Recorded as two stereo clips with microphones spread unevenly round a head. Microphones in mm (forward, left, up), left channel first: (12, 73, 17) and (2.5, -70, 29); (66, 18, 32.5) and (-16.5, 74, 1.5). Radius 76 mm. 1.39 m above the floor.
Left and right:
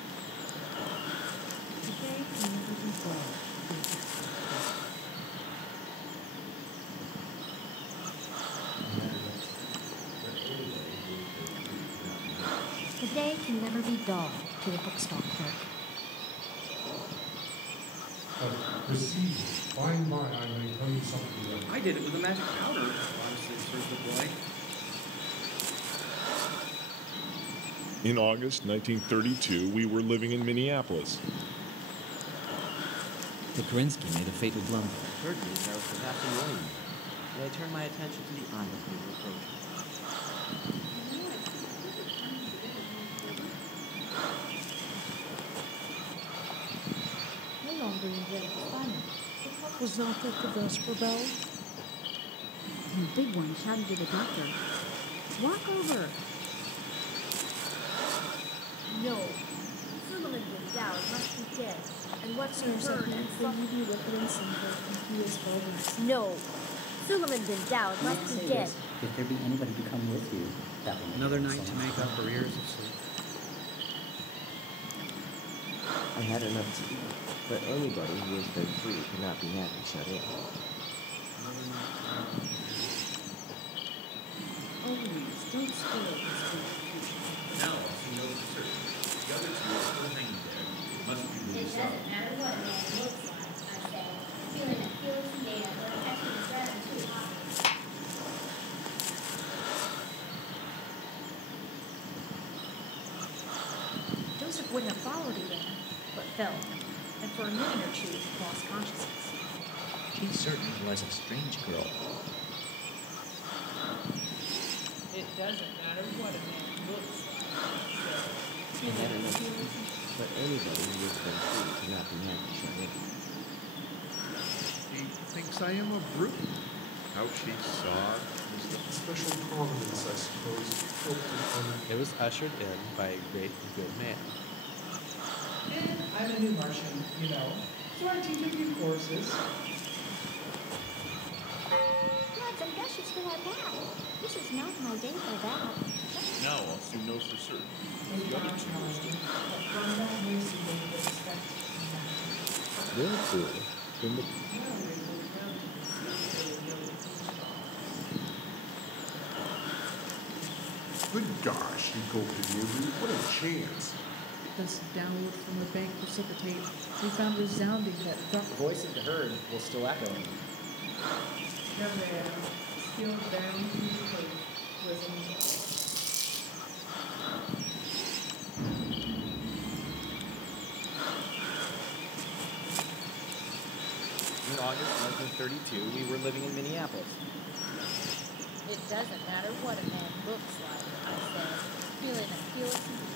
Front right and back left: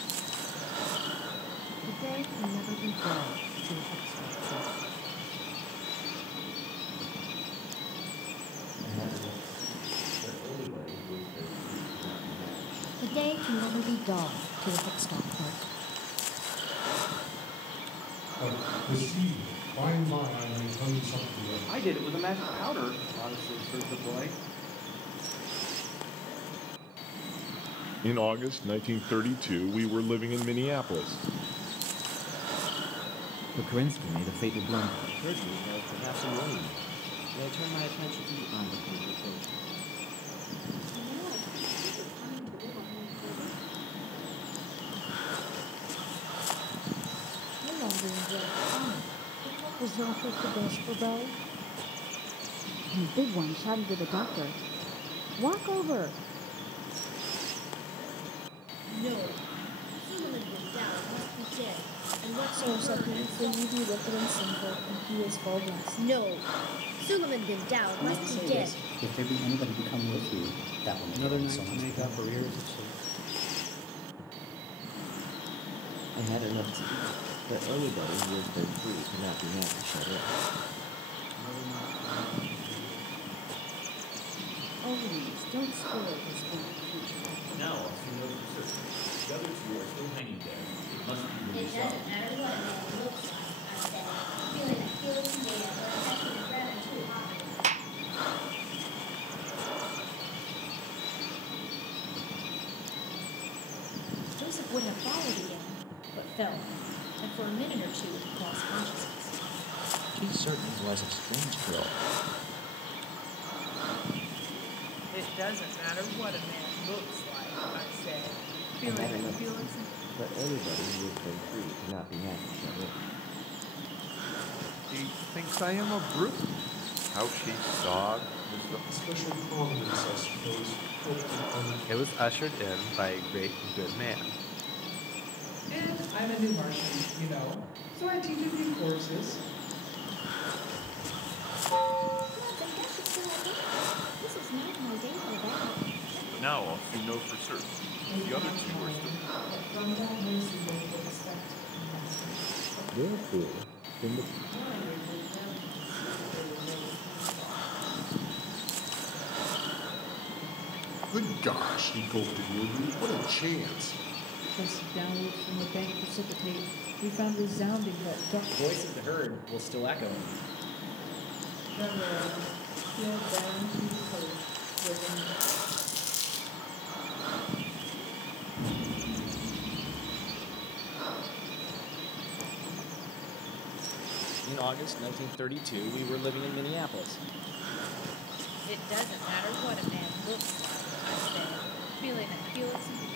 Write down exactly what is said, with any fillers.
The day can never be dull to the bookstore clerk. Uh, proceed. Find my, I may tell you something else. I did it with a magic powder, honestly, says the boy. In August nineteen thirty-two, we were living in Minneapolis. The Kerensky made a fatal blunder. Surgery was perhaps in Rome. So I turned my attention to the island we were approaching. Was that the gospel day? And the big one shouted to the doctor, "Walk over!" No, Solomon was down, must be dead. And what serves up me for you be with Rinsenberg and he is bogus? No, Solomon been down, must be dead. If there be anybody to come with you, that will another night to make up for years of sleep. I had enough to eat. But anybody who has been free cannot be happy shut in. Oh, please, don't spoil this great future. Now, as you know for certain, the other two are still hanging there. It must be really solid. It doesn't matter what man looks like, I say. Feeling a feeling today, but it's actually rather too hot. Joseph wouldn't have followed you then, but fell. And for a minute or two, lost consciousness. She certainly was a strange girl. It doesn't matter what a man looks like, I say. Feeling the feelings. But anybody who has been free cannot be happy shut in. She thinks I am a brute. How she sawed. Special prominence, I suppose. It was ushered in by a great and good man. And I'm a new Martian, you know, so I teach a few courses. God, I guess it's still like that. This is not my day for that. Now I'll soon know for certain. The other two are still... Therefore, from the... Good gosh, he gulped it in. What a chance. Just downward from the bank precipitated, we found resounding that the voice of the herd will still echo. Never still bang to the coast within In August nineteen thirty-two, we were living in Minneapolis. It doesn't matter what a man looks like, I said, feeling a few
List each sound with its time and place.
1.9 s a woman speaking: 45° left, 1.0 m
8.8 s a man speaking: 115° right, 6 m
13.0 s a woman speaking: straight ahead, 1.5 m
18.4 s a man speaking: 55° right, 7 m
21.7 s a man speaking: 120° right, 2.5 m
28.0 s a man speaking: 140° right, 0.6 m
33.6 s a man speaking: 145° right, 0.9 m
35.0 s a man speaking: 10° right, 1.4 m
40.9 s a woman speaking: 120° left, 4.5 m
47.6 s a woman speaking: 155° right, 1.6 m
49.8 s a woman speaking: 150° right, 0.7 m
52.9 s a woman speaking: 90° left, 0.6 m
58.9 s a woman speaking: 165° left, 2 m
62.5 s a woman speaking: 100° left, 1.8 m
66.0 s a woman speaking: 165° left, 0.8 m
68.0 s a man speaking: 10° left, 2.5 m
71.1 s a man speaking: 90° right, 1.0 m
76.2 s a man speaking: 155° left, 1.1 m
81.4 s a man speaking: 100° right, 3.5 m
84.8 s a woman speaking: 110° left, 2.5 m
87.5 s a man speaking: 80° right, 5 m
91.5 s a woman speaking: 45° right, 9 m
97.6 s a gunshot: 140° left, 0.8 m
104.4 s a woman speaking: 5° right, 3 m
110.2 s a man speaking: 120° left, 2 m
115.1 s a woman speaking: 35° left, 2.5 m
118.8 s a man speaking: 120° right, 1.1 m
124.9 s a man speaking: 75° left, 1.5 m
128.9 s a man speaking: 5° right, 4.5 m
131.9 s a man speaking: 40° left, 0.7 m
135.7 s a woman speaking: 50° right, 6 m
140.8 s a bell: 95° right, 7 m
142.4 s a woman speaking: 170° left, 2 m
146.3 s a man speaking: 45° left, 1.9 m
148.1 s a woman speaking: 25° right, 9 m
152.9 s a man speaking: 155° left, 0.7 m
154.5 s a woman speaking: 60° right, 8.5 m
161.1 s a man speaking: 15° left, 2.5 m
164.6 s a woman speaking: 70° right, 1.5 m
168.5 s a man speaking: 30° right, 2 m
171.7 s a woman speaking: 120° right, 3.5 m
175.4 s crumpling: 30° right, 7.5 m
178.6 s an explosion: 65° right, 9 m
184.5 s a man speaking: 10° left, 1.0 m
188.7 s a woman speaking: 30° right, 1.1 m